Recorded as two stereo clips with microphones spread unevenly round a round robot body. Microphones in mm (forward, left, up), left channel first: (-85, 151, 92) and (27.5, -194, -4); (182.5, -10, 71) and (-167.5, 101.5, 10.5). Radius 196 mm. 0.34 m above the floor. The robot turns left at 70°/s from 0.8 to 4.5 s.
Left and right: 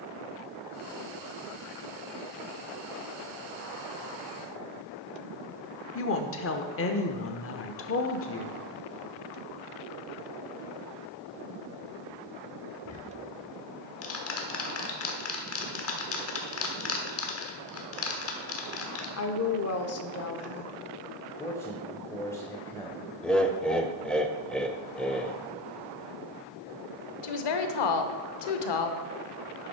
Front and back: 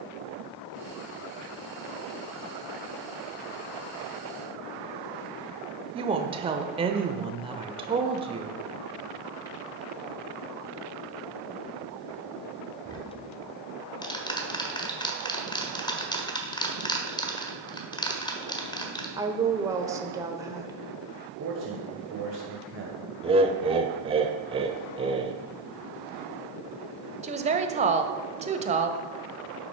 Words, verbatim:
You won't tell anyone that I told you. I will well, said Galahad. Fortune, of course, would know. She was very tall, too tall.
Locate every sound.
6.0 s a woman speaking: 145° left, 1.0 m
12.8 s ticking: 65° left, 1.5 m
19.2 s a woman speaking: 120° left, 1.0 m
21.4 s a man speaking: 160° right, 1.4 m
23.2 s laughter: 145° right, 1.0 m
27.2 s a woman speaking: 100° left, 1.3 m